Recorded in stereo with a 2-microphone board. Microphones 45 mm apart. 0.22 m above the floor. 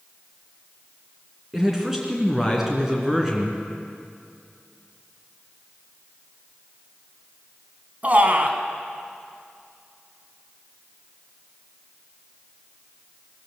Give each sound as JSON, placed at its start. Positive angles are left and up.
{"t": 1.5, "sound": "a man speaking", "side_deg": -10, "distance_m": 3.0}
{"t": 8.0, "sound": "a man speaking", "side_deg": -40, "distance_m": 2.5}